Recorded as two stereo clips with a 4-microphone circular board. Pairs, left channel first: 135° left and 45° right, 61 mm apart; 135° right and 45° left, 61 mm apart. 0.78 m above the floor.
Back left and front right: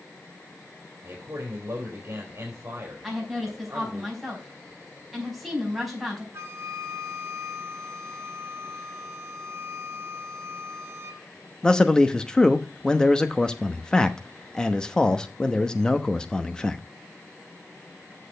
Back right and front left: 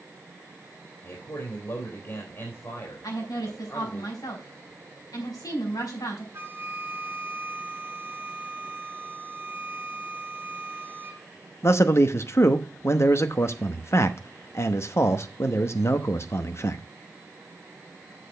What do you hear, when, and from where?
1.0 s a man speaking: 95° right, 3 m
3.0 s a woman speaking: 135° right, 5 m
6.3 s a flute: 5° right, 2 m
11.6 s a man speaking: 150° right, 0.9 m